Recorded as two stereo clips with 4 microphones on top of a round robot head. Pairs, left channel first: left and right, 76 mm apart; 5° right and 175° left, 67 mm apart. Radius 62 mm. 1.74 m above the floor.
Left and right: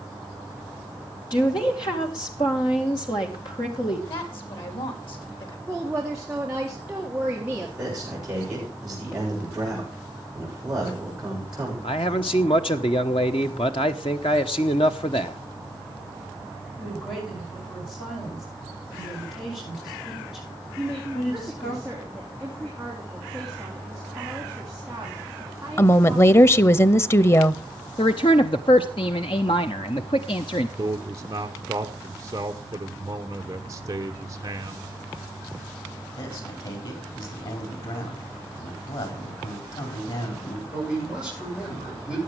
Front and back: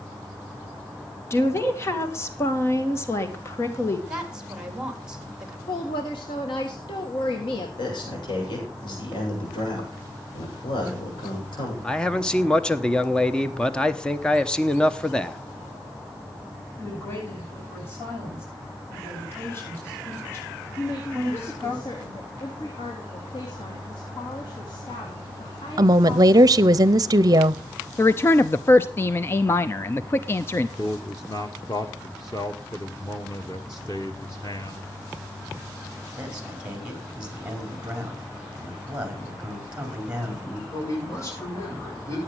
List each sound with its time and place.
1.3 s a woman speaking: 45° left, 2.5 m
4.1 s a woman speaking: 100° left, 4 m
5.7 s a woman speaking: 10° right, 1.7 m
7.8 s a man speaking: 5° right, 7.5 m
11.8 s a man speaking: 70° left, 0.9 m
16.8 s a woman speaking: 50° left, 9.5 m
20.8 s a woman speaking: 5° right, 3.5 m
25.8 s a woman speaking: 145° left, 0.7 m
28.0 s a woman speaking: 50° left, 0.6 m
30.8 s a man speaking: 55° right, 0.7 m
36.2 s a man speaking: 100° left, 6 m
40.7 s a man speaking: 40° left, 9 m